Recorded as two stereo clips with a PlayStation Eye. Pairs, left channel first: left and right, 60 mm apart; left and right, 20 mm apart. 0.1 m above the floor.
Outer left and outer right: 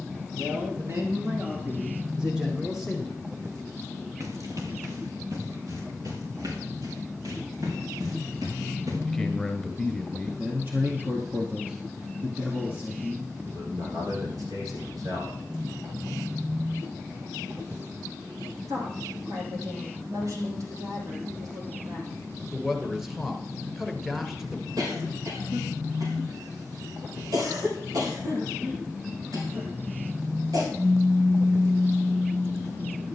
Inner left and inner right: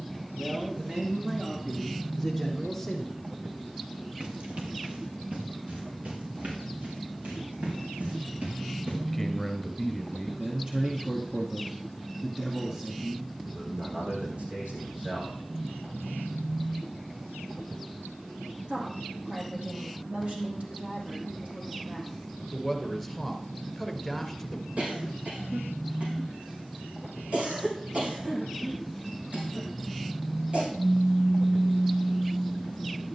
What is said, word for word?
Well, the man whom I offer you is a general city. Came round obediently. Then, turning toward Porthos, the devil is thinking, none other than Stacy himself. Stop, cried Virginia, motioning to the driver who was looking around. The weather is hot. Cut a gash to the...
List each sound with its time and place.
0.3 s a man speaking: 55° right (ahead or behind), 2.5 m; by 3.2 s 5° left (ahead or behind), 1.8 m
4.2 s running footsteps: 55° right (ahead or behind), 3 m; by 9.0 s 75° right (ahead or behind), 8.5 m
9.1 s a man speaking: 5° left (ahead or behind), 1.6 m
10.4 s a man speaking: 35° right (ahead or behind), 1.9 m
13.4 s a man speaking: 75° right (ahead or behind), 6.5 m
18.7 s a woman speaking: 55° right (ahead or behind), 5 m
22.4 s a man speaking: 5° right (ahead or behind), 1.8 m
24.8 s a cough: 75° right (ahead or behind), 4.5 m
30.7 s a pop: 50° right (ahead or behind), 3.5 m